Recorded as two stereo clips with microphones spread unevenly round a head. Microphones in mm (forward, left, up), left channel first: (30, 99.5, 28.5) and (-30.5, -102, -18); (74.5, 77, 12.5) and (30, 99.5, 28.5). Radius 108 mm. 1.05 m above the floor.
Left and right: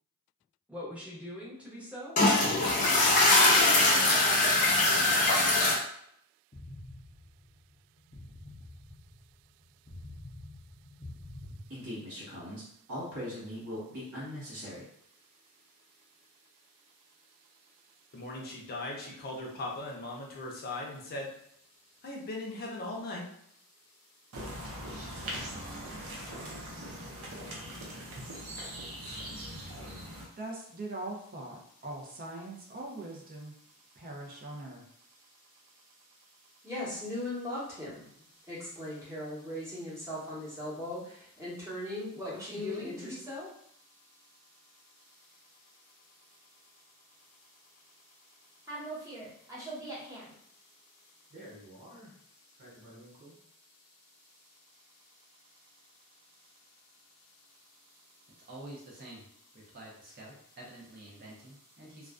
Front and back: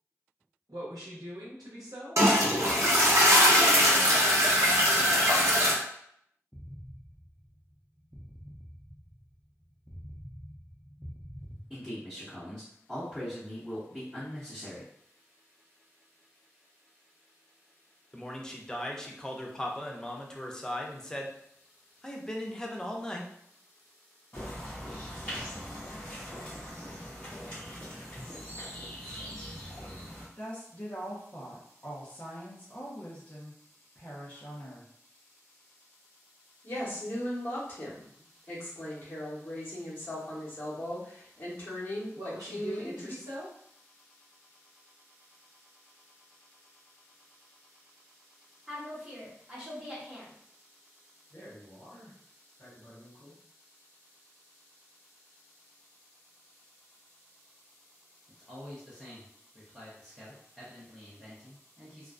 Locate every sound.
0.7 s a woman speaking: 175° left, 0.8 m
2.2 s a toilet flushing: 130° left, 0.6 m
6.5 s an explosion: 95° left, 0.5 m
11.7 s a man speaking: 115° right, 1.2 m
18.1 s a man speaking: 30° left, 0.6 m
24.3 s a bird: 115° right, 0.6 m
30.4 s a woman speaking: 75° right, 0.6 m
36.6 s a woman speaking: 40° right, 1.1 m
42.1 s a woman speaking: straight behind, 0.7 m
48.7 s a woman speaking: 105° right, 0.7 m
51.3 s a man speaking: 85° right, 1.7 m
58.3 s a man speaking: 110° right, 0.7 m